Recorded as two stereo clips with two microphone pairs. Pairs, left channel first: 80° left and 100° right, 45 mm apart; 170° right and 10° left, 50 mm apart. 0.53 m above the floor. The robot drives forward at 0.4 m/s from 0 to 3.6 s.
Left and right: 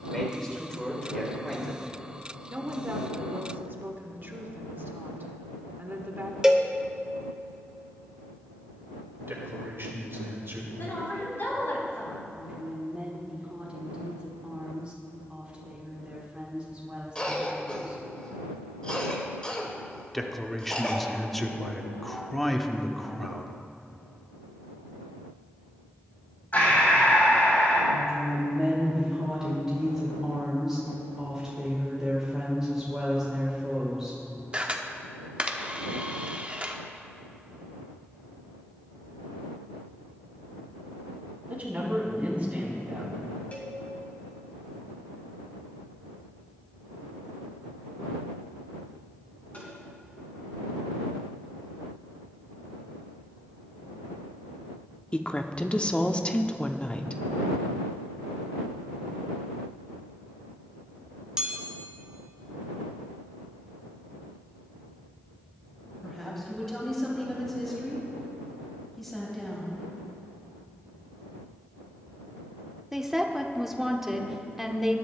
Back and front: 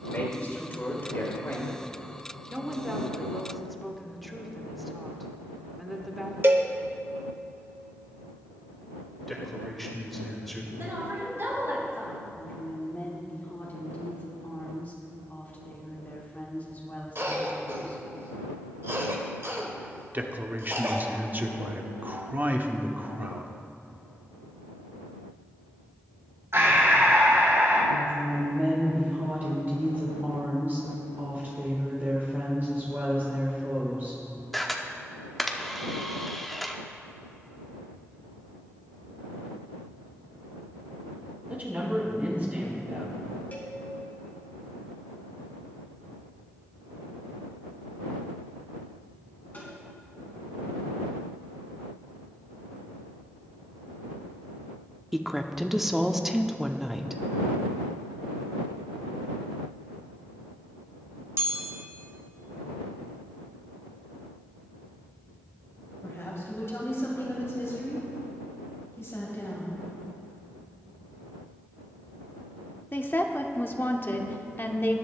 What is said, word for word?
Maybe Structure here acquainted. No one doubted that Rose had spoken the truth in his taunt, and that the battle... Declaration is answered. Then offer him double that sum. When men be caught in deeds of arms, oft they hurt their friends as well as themselves. Declaration is answered by a cry from the crowd. When men be caught in deeds of arms, oft they hurt their friends as well as their foes. Such a number of men standing about. He crept into Saul's tent one night. Perhaps you would tell me something of its history? He sat down. They said what was wanted, and they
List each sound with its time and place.
0.1 s a man speaking: 150° left, 2 m; by 1.8 s 160° left, 2.5 m
2.5 s a woman speaking: 55° right, 1.4 m; by 6.3 s 80° right, 1.2 m
6.4 s a cowbell: 20° right, 1.0 m
9.3 s a man speaking: 80° right, 2.5 m
10.8 s a woman speaking: 40° left, 4 m
12.3 s a woman speaking: 150° right, 1.6 m
17.1 s a cough: 15° left, 2.5 m
20.1 s a man speaking: straight ahead, 1.0 m
26.5 s breathing: 35° left, 3.5 m
27.9 s a woman speaking: 25° right, 1.9 m
34.5 s a camera shutter: 85° right, 0.9 m
41.5 s a man speaking: 40° right, 4 m
43.5 s a cowbell: 140° left, 2 m
49.5 s tapping: 135° left, 4 m
55.1 s a woman speaking: 90° left, 0.7 m
61.4 s a chime: 25° right, 1.4 m
66.0 s a woman speaking: 165° left, 2.5 m
72.9 s a woman speaking: straight behind, 0.9 m